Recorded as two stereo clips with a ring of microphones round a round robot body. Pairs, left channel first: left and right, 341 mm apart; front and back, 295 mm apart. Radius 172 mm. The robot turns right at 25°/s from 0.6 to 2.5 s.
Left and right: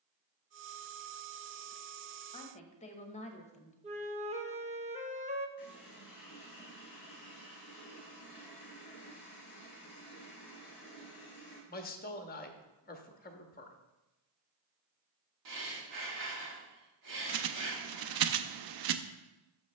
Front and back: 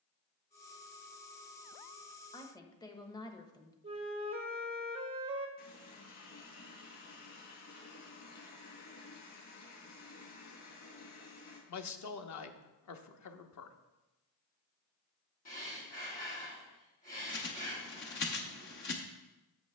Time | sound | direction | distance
2.3 | a woman speaking | 50° left | 1.0 m
3.8 | a flute | 135° right | 0.9 m
5.6 | a running tap | 35° left | 4 m
11.7 | a man speaking | 25° left | 1.1 m
15.4 | breathing | 65° right | 2.0 m
17.3 | a bird | 60° right | 0.7 m